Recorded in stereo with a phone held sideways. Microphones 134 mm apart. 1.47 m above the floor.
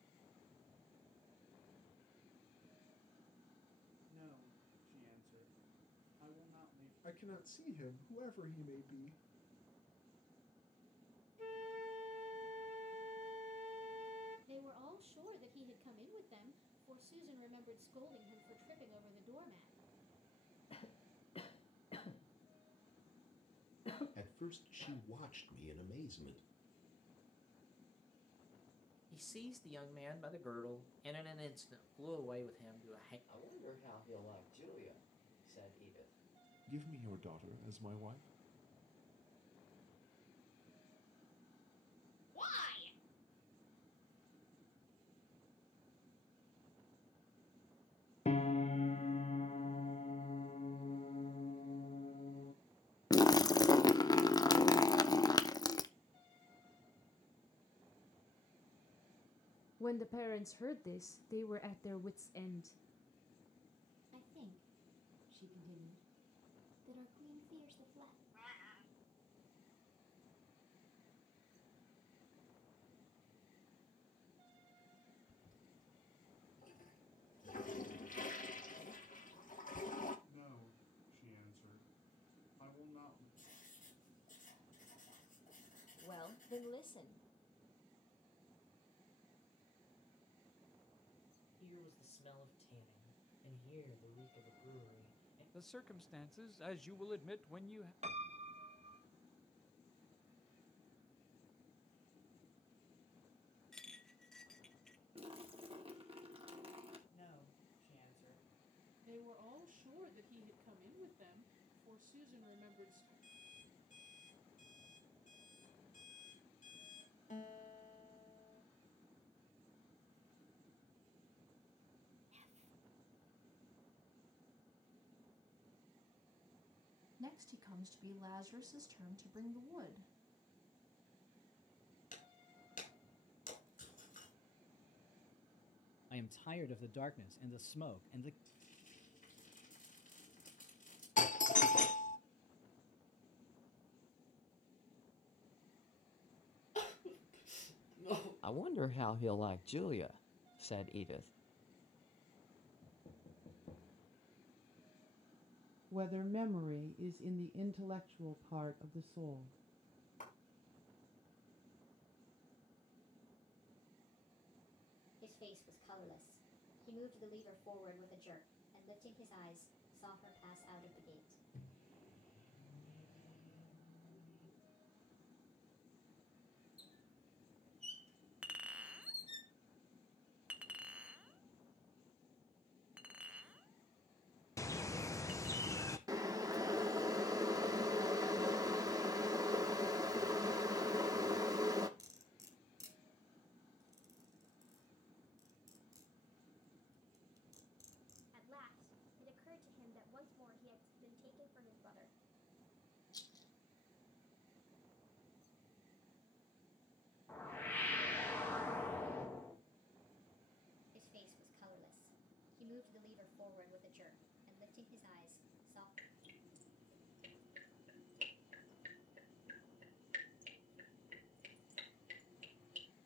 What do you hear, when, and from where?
4.1 s a man speaking: 60° right (ahead or behind), 2.5 m
7.0 s a man speaking: 85° left, 2 m
11.4 s a flute: 60° right (ahead or behind), 3.5 m
14.5 s a woman speaking: 50° right (ahead or behind), 2.0 m
20.7 s a cough: 45° left (ahead or behind), 0.6 m
24.1 s a man speaking: 80° left, 2.5 m
29.1 s a man speaking: centre (ahead or behind), 2.0 m
33.3 s a woman speaking: 65° left (ahead or behind), 7 m
36.7 s a man speaking: 60° right (ahead or behind), 1.6 m
42.4 s a shout: 75° left (ahead or behind), 3 m
48.2 s a piano: 50° left (ahead or behind), 0.8 m
53.1 s a splash: 30° left (ahead or behind), 0.6 m
59.8 s a woman speaking: 25° left (ahead or behind), 0.8 m
64.1 s a woman speaking: 60° right (ahead or behind), 3 m
68.3 s a cat meowing: 5° right (ahead or behind), 2.5 m
75.3 s a toilet flushing: 85° left, 1.4 m
80.3 s a man speaking: 45° left (ahead or behind), 7.5 m
83.4 s writing: 80° left, 5.5 m
86.0 s a woman speaking: 40° left (ahead or behind), 2.0 m
91.6 s a man speaking: 50° left (ahead or behind), 5.5 m
95.5 s a man speaking: centre (ahead or behind), 0.7 m
98.0 s a piano: 55° right (ahead or behind), 0.9 m
103.7 s a clink: 5° left (ahead or behind), 1.0 m
105.2 s a splash: 45° right (ahead or behind), 2.5 m
107.1 s a man speaking: 55° left (ahead or behind), 7.5 m
109.0 s a woman speaking: 85° right, 3 m
113.2 s an alarm clock: 75° left (ahead or behind), 5 m
117.3 s a guitar: 70° left (ahead or behind), 1.6 m
122.3 s whispering: 55° right (ahead or behind), 0.8 m
127.2 s a woman speaking: 30° right (ahead or behind), 2.5 m
132.1 s breaking glass: 80° left, 5 m
136.1 s a man speaking: 75° left (ahead or behind), 0.5 m
138.4 s frying: 80° left, 7 m
141.2 s a doorbell: 75° left (ahead or behind), 0.7 m
146.8 s crying: 70° left (ahead or behind), 4.5 m
148.4 s a woman speaking: 50° left (ahead or behind), 0.5 m
152.8 s knocking: 80° left, 2.5 m
155.9 s a woman speaking: 50° right (ahead or behind), 0.8 m
160.2 s a clap: 70° left (ahead or behind), 7 m
165.2 s a woman speaking: 40° left (ahead or behind), 5.5 m
171.5 s a microwave: 70° left (ahead or behind), 1.1 m
176.8 s a squeak: 50° right (ahead or behind), 1.4 m
178.4 s a clink: 10° right (ahead or behind), 0.9 m
184.6 s a bird: 25° left (ahead or behind), 1.0 m
186.1 s boiling: 25° right (ahead or behind), 1.1 m
192.0 s cutlery clinking: 25° right (ahead or behind), 2.5 m
198.3 s a woman speaking: 35° right (ahead or behind), 1.6 m
203.1 s a rattle: 30° left (ahead or behind), 1.2 m
207.3 s a whoosh: 15° left (ahead or behind), 2.5 m
210.9 s a woman speaking: 85° right, 3 m
216.0 s dripping: 70° right (ahead or behind), 3 m